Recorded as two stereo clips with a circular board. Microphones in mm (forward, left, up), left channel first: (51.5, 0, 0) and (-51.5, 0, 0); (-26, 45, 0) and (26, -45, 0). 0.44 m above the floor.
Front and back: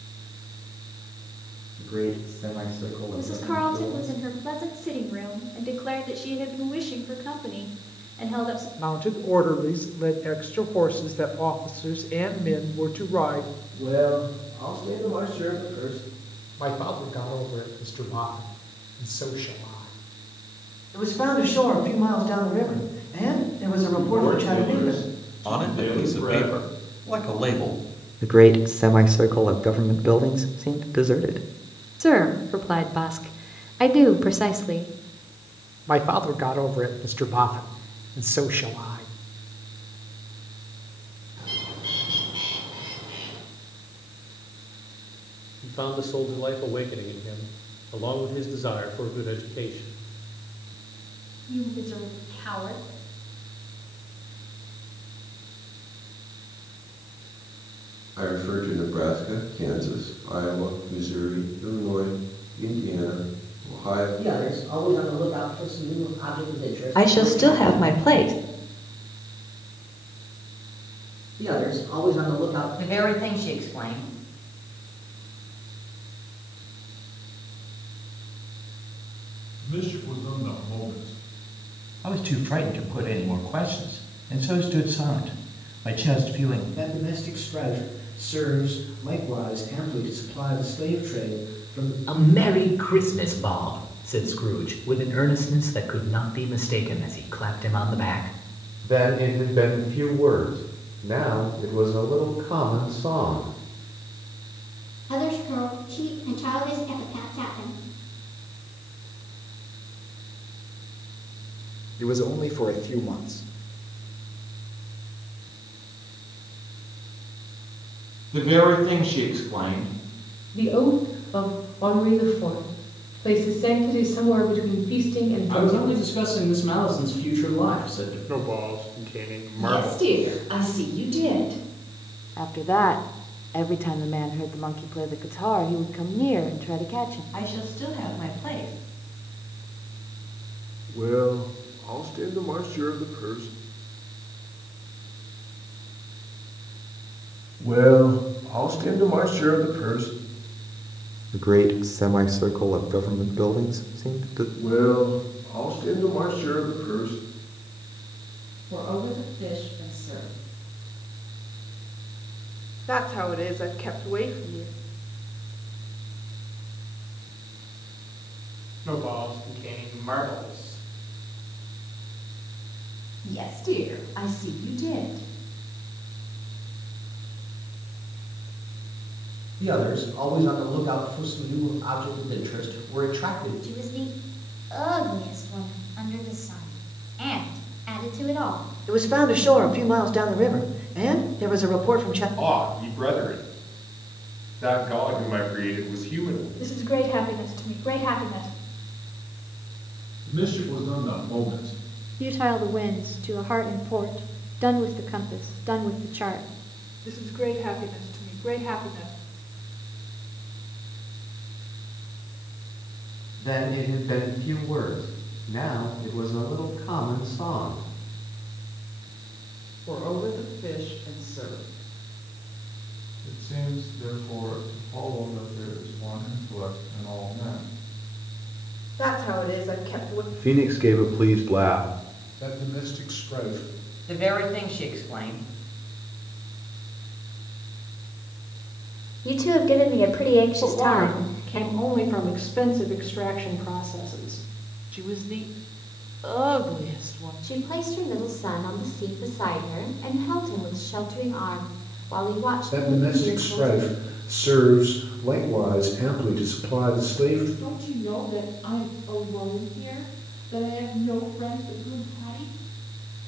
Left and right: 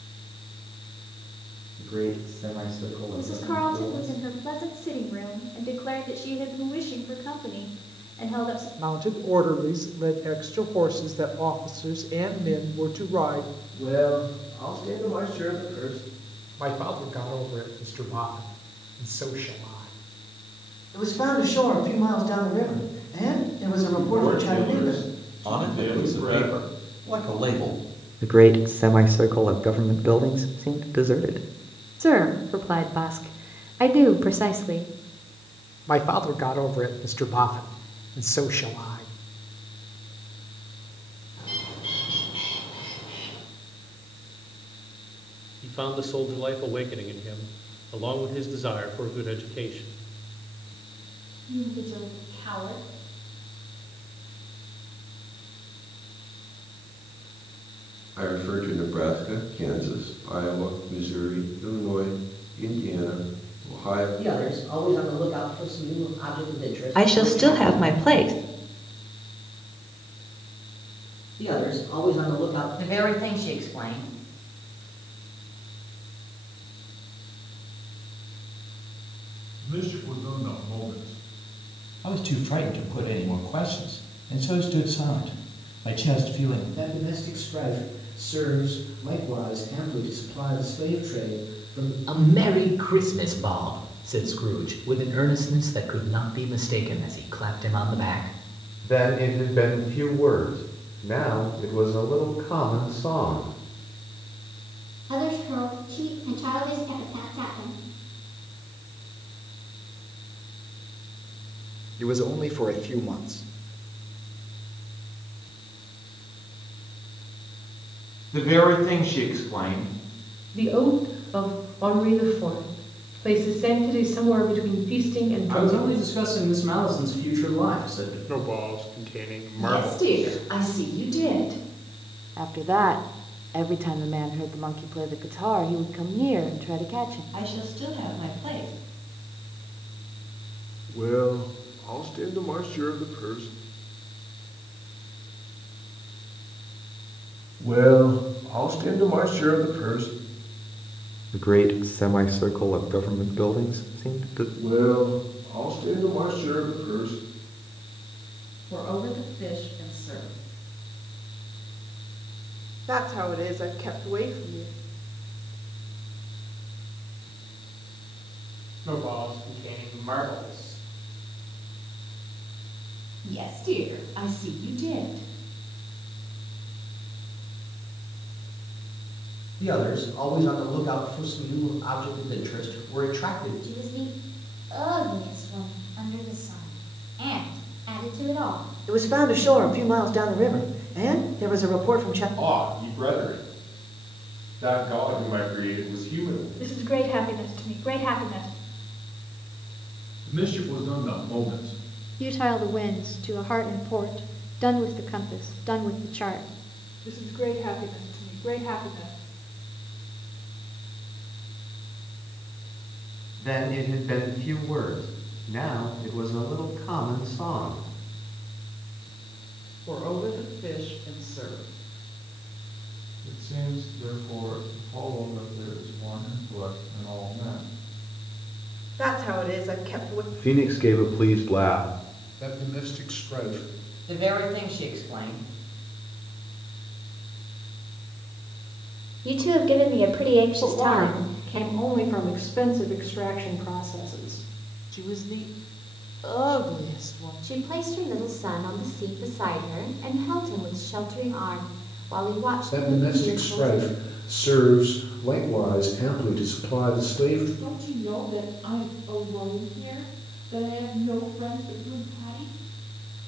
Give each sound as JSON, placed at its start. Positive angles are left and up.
{"t": 1.8, "sound": "a man speaking", "azimuth_deg": -115, "distance_m": 5.5}
{"t": 3.1, "sound": "a woman speaking", "azimuth_deg": 90, "distance_m": 1.3}
{"t": 8.8, "sound": "a woman speaking", "azimuth_deg": -65, "distance_m": 1.0}
{"t": 13.7, "sound": "a man speaking", "azimuth_deg": -155, "distance_m": 4.5}
{"t": 16.6, "sound": "a man speaking", "azimuth_deg": 0, "distance_m": 1.8}
{"t": 20.9, "sound": "a man speaking", "azimuth_deg": 65, "distance_m": 4.0}
{"t": 23.9, "sound": "a man speaking", "azimuth_deg": -40, "distance_m": 4.0}
{"t": 25.4, "sound": "a man speaking", "azimuth_deg": -90, "distance_m": 2.0}
{"t": 28.2, "sound": "a man speaking", "azimuth_deg": -110, "distance_m": 0.8}
{"t": 32.0, "sound": "a woman speaking", "azimuth_deg": -100, "distance_m": 0.9}
{"t": 35.9, "sound": "a man speaking", "azimuth_deg": 140, "distance_m": 0.8}
{"t": 41.4, "sound": "a bird", "azimuth_deg": 145, "distance_m": 3.5}
{"t": 45.6, "sound": "a man speaking", "azimuth_deg": 25, "distance_m": 1.3}
{"t": 51.5, "sound": "a woman speaking", "azimuth_deg": -85, "distance_m": 6.5}
{"t": 58.2, "sound": "a man speaking", "azimuth_deg": -130, "distance_m": 3.5}
{"t": 64.2, "sound": "a man speaking", "azimuth_deg": -145, "distance_m": 2.5}
{"t": 67.0, "sound": "a woman speaking", "azimuth_deg": 40, "distance_m": 1.0}
{"t": 71.4, "sound": "a man speaking", "azimuth_deg": 135, "distance_m": 3.0}
{"t": 72.8, "sound": "a woman speaking", "azimuth_deg": 60, "distance_m": 3.0}
{"t": 79.6, "sound": "a man speaking", "azimuth_deg": -5, "distance_m": 4.5}
{"t": 82.0, "sound": "a man speaking", "azimuth_deg": 110, "distance_m": 2.0}
{"t": 86.8, "sound": "a man speaking", "azimuth_deg": -110, "distance_m": 4.5}
{"t": 92.1, "sound": "a man speaking", "azimuth_deg": -55, "distance_m": 1.7}
{"t": 98.8, "sound": "a man speaking", "azimuth_deg": 175, "distance_m": 1.3}
{"t": 105.1, "sound": "a woman speaking", "azimuth_deg": -25, "distance_m": 5.0}
{"t": 112.0, "sound": "a man speaking", "azimuth_deg": 20, "distance_m": 1.0}
{"t": 118.3, "sound": "a woman speaking", "azimuth_deg": 180, "distance_m": 3.5}
{"t": 120.5, "sound": "a woman speaking", "azimuth_deg": 15, "distance_m": 1.8}
{"t": 125.5, "sound": "a man speaking", "azimuth_deg": -10, "distance_m": 4.0}
{"t": 128.3, "sound": "a man speaking", "azimuth_deg": -150, "distance_m": 1.2}
{"t": 129.6, "sound": "a woman speaking", "azimuth_deg": 175, "distance_m": 6.0}
{"t": 132.4, "sound": "a woman speaking", "azimuth_deg": -30, "distance_m": 0.7}
{"t": 137.3, "sound": "a woman speaking", "azimuth_deg": -65, "distance_m": 3.0}
{"t": 140.9, "sound": "a man speaking", "azimuth_deg": -170, "distance_m": 1.1}
{"t": 147.6, "sound": "a man speaking", "azimuth_deg": -120, "distance_m": 2.0}
{"t": 151.3, "sound": "a man speaking", "azimuth_deg": 180, "distance_m": 0.9}
{"t": 154.6, "sound": "a man speaking", "azimuth_deg": -65, "distance_m": 5.5}
{"t": 158.7, "sound": "a woman speaking", "azimuth_deg": -170, "distance_m": 6.0}
{"t": 162.9, "sound": "a woman speaking", "azimuth_deg": -65, "distance_m": 1.1}
{"t": 168.8, "sound": "a man speaking", "azimuth_deg": -105, "distance_m": 5.0}
{"t": 173.2, "sound": "a woman speaking", "azimuth_deg": -55, "distance_m": 3.0}
{"t": 179.6, "sound": "a man speaking", "azimuth_deg": 155, "distance_m": 3.0}
{"t": 183.6, "sound": "a woman speaking", "azimuth_deg": -90, "distance_m": 2.0}
{"t": 188.9, "sound": "a man speaking", "azimuth_deg": -110, "distance_m": 1.3}
{"t": 192.4, "sound": "a man speaking", "azimuth_deg": -90, "distance_m": 3.5}
{"t": 196.6, "sound": "a woman speaking", "azimuth_deg": 45, "distance_m": 2.0}
{"t": 200.3, "sound": "a man speaking", "azimuth_deg": -140, "distance_m": 5.0}
{"t": 202.2, "sound": "a woman speaking", "azimuth_deg": 170, "distance_m": 0.8}
{"t": 207.1, "sound": "a woman speaking", "azimuth_deg": 90, "distance_m": 1.1}
{"t": 213.4, "sound": "a man speaking", "azimuth_deg": 40, "distance_m": 3.0}
{"t": 219.9, "sound": "a woman speaking", "azimuth_deg": 50, "distance_m": 1.7}
{"t": 223.2, "sound": "a man speaking", "azimuth_deg": -75, "distance_m": 3.0}
{"t": 229.0, "sound": "a woman speaking", "azimuth_deg": 20, "distance_m": 1.9}
{"t": 230.3, "sound": "a man speaking", "azimuth_deg": 155, "distance_m": 1.0}
{"t": 232.4, "sound": "a man speaking", "azimuth_deg": 40, "distance_m": 2.5}
{"t": 234.1, "sound": "a woman speaking", "azimuth_deg": -75, "distance_m": 2.5}
{"t": 239.2, "sound": "a woman speaking", "azimuth_deg": -45, "distance_m": 1.2}
{"t": 240.6, "sound": "a woman speaking", "azimuth_deg": 70, "distance_m": 1.5}
{"t": 244.9, "sound": "a woman speaking", "azimuth_deg": 115, "distance_m": 0.9}
{"t": 247.4, "sound": "a woman speaking", "azimuth_deg": -25, "distance_m": 1.7}
{"t": 252.7, "sound": "a man speaking", "azimuth_deg": 140, "distance_m": 1.7}
{"t": 257.6, "sound": "a woman speaking", "azimuth_deg": -35, "distance_m": 4.5}